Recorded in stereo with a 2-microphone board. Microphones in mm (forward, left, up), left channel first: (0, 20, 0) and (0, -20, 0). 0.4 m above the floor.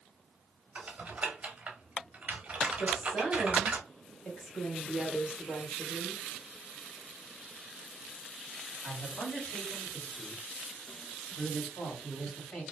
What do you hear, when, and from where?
0.8 s typing on a keyboard: 30° right (ahead or behind), 0.7 m
2.8 s a woman speaking: 25° left (ahead or behind), 1.3 m
8.8 s a man speaking: 40° left (ahead or behind), 1.5 m
11.4 s a man speaking: 40° left (ahead or behind), 1.9 m